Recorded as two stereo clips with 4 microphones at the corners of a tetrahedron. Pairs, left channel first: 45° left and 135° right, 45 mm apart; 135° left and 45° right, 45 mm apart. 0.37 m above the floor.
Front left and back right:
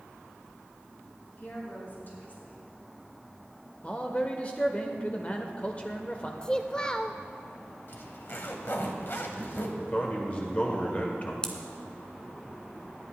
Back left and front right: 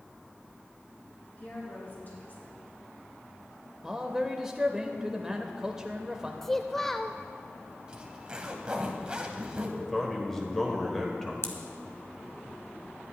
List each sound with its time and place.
1.4 s a woman speaking: 90° left, 5 m
3.8 s a man speaking: 20° left, 0.9 m
6.4 s a child speaking: 65° left, 0.5 m
7.9 s a zipper: 20° left, 1.3 m
9.8 s a man speaking: 60° left, 1.4 m
11.4 s a pop: 115° left, 1.3 m